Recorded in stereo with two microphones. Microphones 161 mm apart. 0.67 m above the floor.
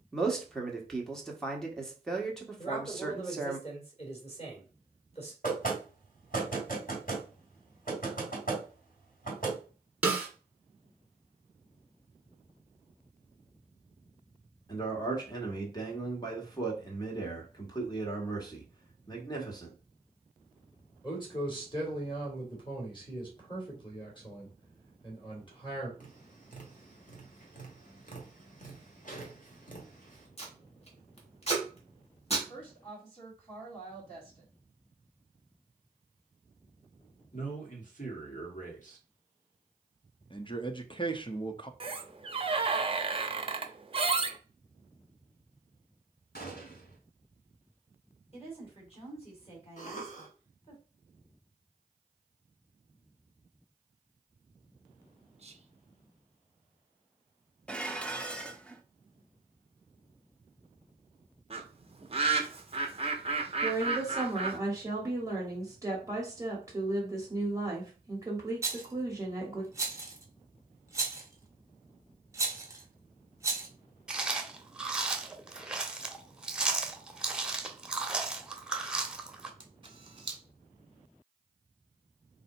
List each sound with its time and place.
0.1 s a man speaking: 5° left (ahead or behind), 1.3 m
2.6 s a man speaking: 40° left (ahead or behind), 2.5 m
5.4 s knocking: 60° left (ahead or behind), 3 m
10.0 s a snare drum: 10° right (ahead or behind), 1.3 m
14.7 s a man speaking: 25° left (ahead or behind), 1.6 m
21.0 s a man speaking: 30° left (ahead or behind), 2.5 m
26.0 s tapping: 55° left (ahead or behind), 1.5 m
30.4 s tape being pulled: 40° left (ahead or behind), 1.8 m
32.5 s a woman speaking: 30° left (ahead or behind), 2 m
37.3 s a man speaking: 55° left (ahead or behind), 1.5 m
40.3 s a man speaking: 30° left (ahead or behind), 0.7 m
41.8 s a squeak: 35° right (ahead or behind), 0.6 m
46.4 s a gunshot: 75° left (ahead or behind), 1.5 m
48.3 s a woman speaking: 40° left (ahead or behind), 2.5 m
49.8 s a cough: 50° left (ahead or behind), 1.3 m
55.4 s whispering: 40° right (ahead or behind), 0.7 m
57.7 s dishes clattering: 5° left (ahead or behind), 0.5 m
61.5 s a bird: 35° right (ahead or behind), 0.8 m
63.6 s a woman speaking: 20° right (ahead or behind), 1.5 m
68.6 s a rattle: 20° right (ahead or behind), 1.0 m
74.1 s chewing: 5° right (ahead or behind), 0.7 m
79.6 s a camera shutter: 30° right (ahead or behind), 1.1 m